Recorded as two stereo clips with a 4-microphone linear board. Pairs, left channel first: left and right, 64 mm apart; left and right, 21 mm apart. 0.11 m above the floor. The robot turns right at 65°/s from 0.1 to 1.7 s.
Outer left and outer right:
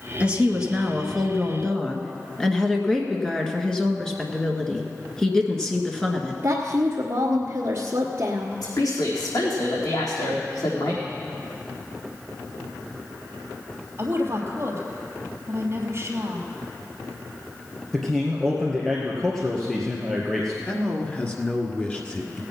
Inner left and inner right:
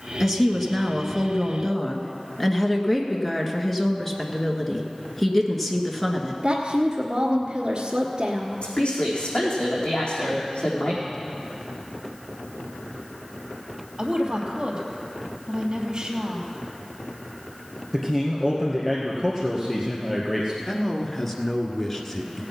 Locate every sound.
0.2 s a woman speaking: 20° right (ahead or behind), 1.5 m; by 6.3 s 10° left (ahead or behind), 1.5 m
6.4 s a woman speaking: 40° right (ahead or behind), 1.5 m
8.6 s a woman speaking: 75° left (ahead or behind), 4.5 m
14.0 s a woman speaking: 35° right (ahead or behind), 2.5 m
17.9 s a man speaking: 5° left (ahead or behind), 1.9 m
20.6 s a man speaking: 25° left (ahead or behind), 1.5 m